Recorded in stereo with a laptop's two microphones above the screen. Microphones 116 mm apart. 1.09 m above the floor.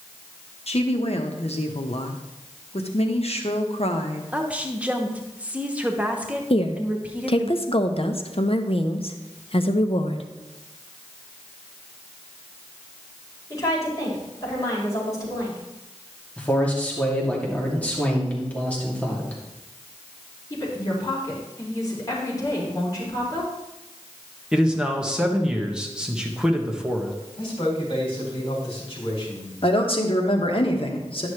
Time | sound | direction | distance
0.7 | a woman speaking | 60° left (ahead or behind) | 1.1 m
4.3 | a woman speaking | 10° right (ahead or behind) | 0.8 m
6.5 | a woman speaking | 55° left (ahead or behind) | 0.8 m
13.5 | a woman speaking | 30° left (ahead or behind) | 4 m
16.4 | a man speaking | 10° left (ahead or behind) | 2.5 m
20.5 | a woman speaking | 30° left (ahead or behind) | 3.5 m
24.5 | a man speaking | 5° right (ahead or behind) | 1.4 m
27.4 | a man speaking | 45° left (ahead or behind) | 4 m
29.6 | a woman speaking | 50° left (ahead or behind) | 1.4 m